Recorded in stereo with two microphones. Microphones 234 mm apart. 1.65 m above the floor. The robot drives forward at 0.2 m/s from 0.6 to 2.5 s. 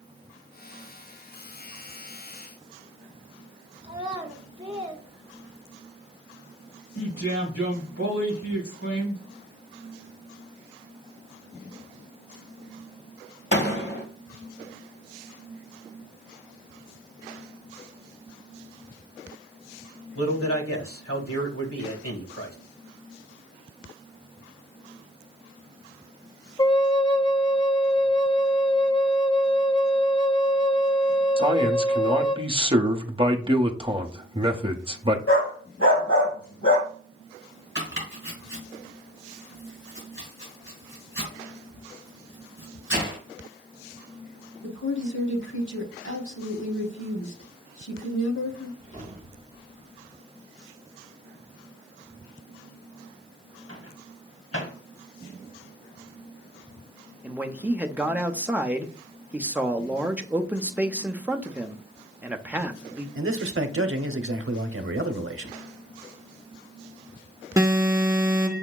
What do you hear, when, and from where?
3.8 s a child speaking: 20° right (ahead or behind), 1.2 m
7.0 s a man speaking: 80° left, 3 m
13.5 s a door slam: 50° left (ahead or behind), 0.9 m
20.1 s a man speaking: 75° left (ahead or behind), 1.7 m
26.6 s a flute: 20° left (ahead or behind), 0.5 m
31.4 s a man speaking: 20° right (ahead or behind), 0.8 m
35.3 s a dog barking: 70° left (ahead or behind), 3.5 m
37.8 s chopping: 60° left (ahead or behind), 3 m
44.6 s a woman speaking: 75° left (ahead or behind), 2 m
48.8 s a whoosh: 30° right (ahead or behind), 0.9 m
53.7 s a microwave: 80° left, 1.8 m
57.2 s a man speaking: 5° right (ahead or behind), 0.6 m
63.1 s a man speaking: 60° right (ahead or behind), 0.7 m
67.6 s an alarm: 15° right (ahead or behind), 1.2 m